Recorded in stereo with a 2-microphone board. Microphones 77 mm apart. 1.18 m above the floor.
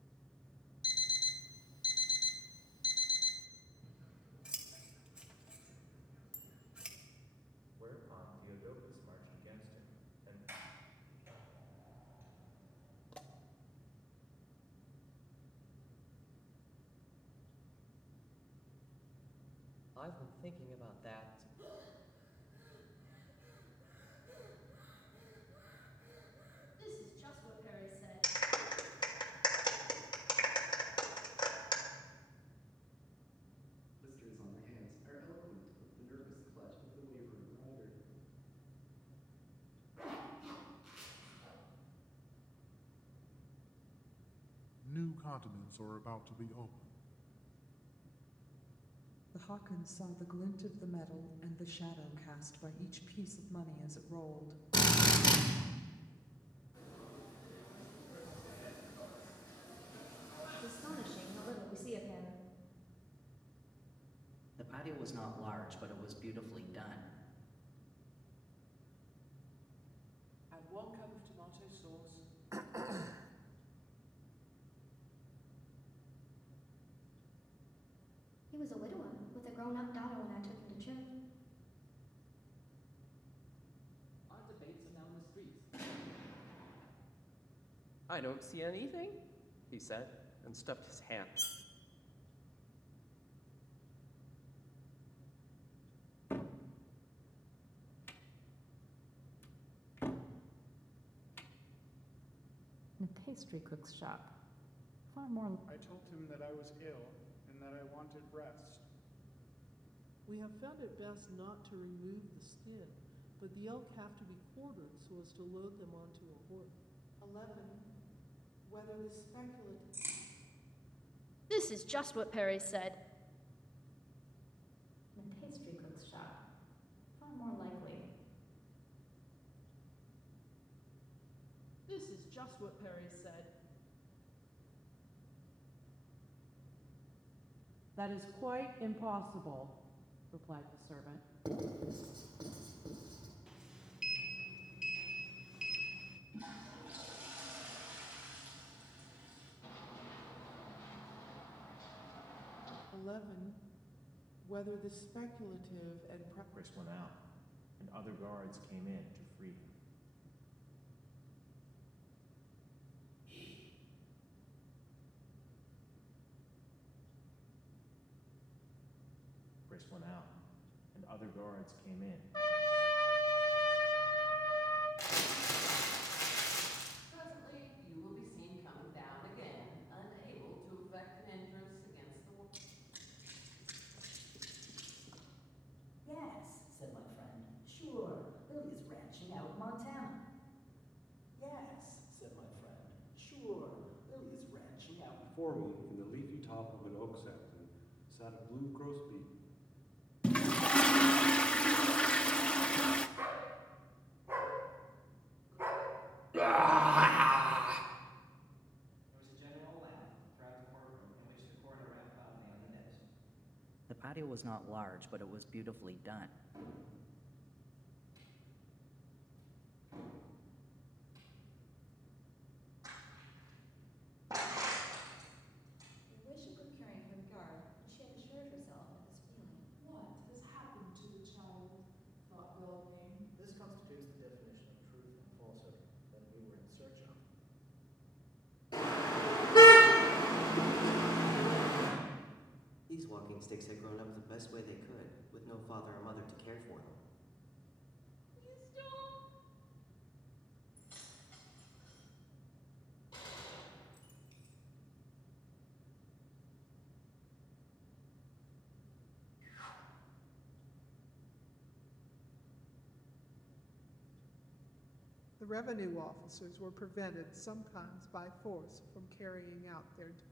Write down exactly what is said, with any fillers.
Whereupon Theodocus marched against him, and I've been thinking about that. This is just what Perry said. Blisters on my hands are eloquent of the nervous clutch of the wavering rider. New continents are about to be opened. The Haakon saw the glint of the metal and the shadow cast by each piece of money as it rolled. Astonishing how little we see of him. The patio was not large, but it was beautifully done. Add one cup of tomato sauce. He was a widower with a grown-up daughter when I took him to church. Our debates are now in the streets. I don't see anything, he said, and stuffed his hand. In a pastry cook's shop. Far more... I told him that I was ill and that I wanted rest. We have found it best not to remove the skin, but the elk have to be quartered so as to load them onto a horse. eleven. Whether is speculative. This is just what Perry said. In a pastry cook's shop. Far more likely. This is just what Perry said. That is quite impossible, replied the servant. Eleven, whether the speculative and Chris went out, and other guards came in to free him. Chris went out, and other guards came in. Presently, you will be seen coming down again, unable to effect an entrance against the wall. Yes, said my friend. Sure, Lily's ranching out in Montana. Yes, said my friend. Sure, Lily's ranching out. Before me, in the leafy top of an oak sapling, sat a blue grosbeak. The patio was not large, but it was beautifully done. The wish of procuring her guard, and she had assured herself of this feeling. What has happened to the child? Thought Bellarmine. This constitutes the definition of truth and falsehood that we were in search of. These walking sticks had grown up the best way they could, with no father or mother to care for them. Please don't. The revenue officers were prevented sometimes by force from carrying out their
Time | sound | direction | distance
0.8 | an alarm clock | 65° left (ahead or behind) | 0.6 m
3.8 | scissors | 10° right (ahead or behind) | 1.7 m
6.3 | a bicycle bell | 55° left (ahead or behind) | 2 m
7.8 | a man speaking | 75° right (ahead or behind) | 5 m
10.5 | a sliding door | 30° right (ahead or behind) | 4.5 m
13.1 | a pop | 15° left (ahead or behind) | 1.1 m
19.9 | a man speaking | 20° left (ahead or behind) | 1.0 m
21.6 | breathing | 25° right (ahead or behind) | 3 m
26.8 | a woman speaking | 45° left (ahead or behind) | 9 m
28.2 | a clap | 70° left (ahead or behind) | 1.4 m
34.0 | a man speaking | 10° left (ahead or behind) | 9 m
40.0 | a zipper | centre (ahead or behind) | 9 m
44.8 | a man speaking | 25° left (ahead or behind) | 0.5 m
49.3 | a woman speaking | 35° left (ahead or behind) | 1.4 m
54.7 | a drill | 70° left (ahead or behind) | 1.7 m
56.7 | frying | 55° left (ahead or behind) | 8 m
60.5 | a woman speaking | 10° left (ahead or behind) | 2 m
64.6 | a man speaking | centre (ahead or behind) | 2.5 m
70.5 | a woman speaking | 25° right (ahead or behind) | 2.5 m
72.5 | throat clearing | 40° right (ahead or behind) | 0.7 m
78.5 | a woman speaking | 45° left (ahead or behind) | 3 m
84.3 | a man speaking | 70° left (ahead or behind) | 1.7 m
85.7 | a gunshot | 40° left (ahead or behind) | 9.5 m
88.1 | a woman speaking | 40° left (ahead or behind) | 0.7 m
91.4 | cutlery clinking | 40° left (ahead or behind) | 0.6 m
96.3 | a cupboard door | 30° left (ahead or behind) | 0.7 m
103.0 | a woman speaking | 50° right (ahead or behind) | 0.6 m
105.7 | a man speaking | 35° left (ahead or behind) | 1.3 m
110.3 | a woman speaking | 70° right (ahead or behind) | 0.8 m
117.2 | a woman speaking | 75° left (ahead or behind) | 3 m
119.9 | a crack | 30° right (ahead or behind) | 2.5 m
121.5 | a woman speaking | 10° left (ahead or behind) | 0.6 m
125.2 | a woman speaking | 85° left | 3.5 m
131.9 | a woman speaking | 65° left (ahead or behind) | 0.9 m
138.0 | a woman speaking | 30° right (ahead or behind) | 0.7 m
141.4 | writing | 85° right | 3.5 m
143.5 | a sliding door | 10° right (ahead or behind) | 1.0 m
146.3 | a toilet flushing | 20° right (ahead or behind) | 5 m
149.6 | running footsteps | 40° left (ahead or behind) | 9.5 m
152.9 | a woman speaking | 75° left (ahead or behind) | 1.5 m
156.5 | a man speaking | 50° right (ahead or behind) | 1.0 m
163.3 | whispering | 25° left (ahead or behind) | 3 m
169.7 | a man speaking | 50° left (ahead or behind) | 1.0 m
172.3 | a trumpet | 65° left (ahead or behind) | 3 m
175.0 | crumpling | 45° left (ahead or behind) | 2.5 m
177.1 | a woman speaking | 60° left (ahead or behind) | 6 m
182.5 | running footsteps | 15° right (ahead or behind) | 3 m
186.1 | a man speaking | 45° left (ahead or behind) | 6 m
191.4 | a man speaking | 60° left (ahead or behind) | 4.5 m
195.2 | a man speaking | 80° left | 3 m
200.2 | a toilet flushing | 15° left (ahead or behind) | 0.6 m
203.2 | a dog barking | 30° right (ahead or behind) | 3.5 m
206.3 | a scream | 15° right (ahead or behind) | 2.5 m
209.1 | a man speaking | 55° right (ahead or behind) | 8 m
213.9 | a man speaking | 25° right (ahead or behind) | 0.5 m
216.5 | a cupboard door | 50° right (ahead or behind) | 7.5 m
222.8 | crushing | 45° right (ahead or behind) | 8 m
226.1 | a woman speaking | 55° left (ahead or behind) | 5 m
229.7 | a woman speaking | 80° right | 6.5 m
233.4 | a man speaking | 50° right (ahead or behind) | 3.5 m
238.7 | a car horn | 80° left | 9 m
242.9 | a man speaking | 70° left (ahead or behind) | 1.9 m
248.4 | crying | 55° left (ahead or behind) | 1.6 m
250.8 | keys jangling | 25° left (ahead or behind) | 4 m
253.1 | a gunshot | 80° left | 3 m
259.4 | a whoosh | 70° left (ahead or behind) | 1.8 m
265.4 | a woman speaking | 45° left (ahead or behind) | 0.7 m